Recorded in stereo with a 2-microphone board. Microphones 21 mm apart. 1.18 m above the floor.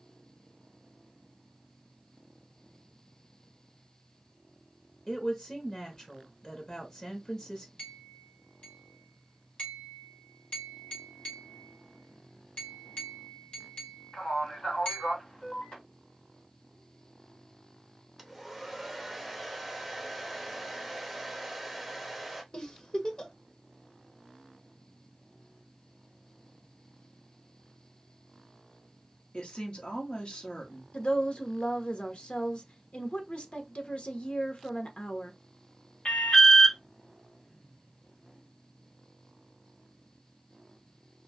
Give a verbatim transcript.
It would seem natural that about San Francisco Come on, is that all you got? It seems almost certain. To those who love as ourselves, in what respect differs a year from an hour?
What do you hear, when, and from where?
5.1 s a woman speaking: 40° left (ahead or behind), 0.8 m
7.8 s a clink: 75° left (ahead or behind), 1.4 m
14.1 s a man speaking: 55° left (ahead or behind), 2 m
18.2 s a hair dryer: centre (ahead or behind), 0.7 m
22.5 s a giggle: 35° left (ahead or behind), 0.7 m
29.3 s a woman speaking: 65° left (ahead or behind), 1.0 m
30.9 s a woman speaking: 65° left (ahead or behind), 0.7 m
36.0 s an alarm: 45° left (ahead or behind), 0.8 m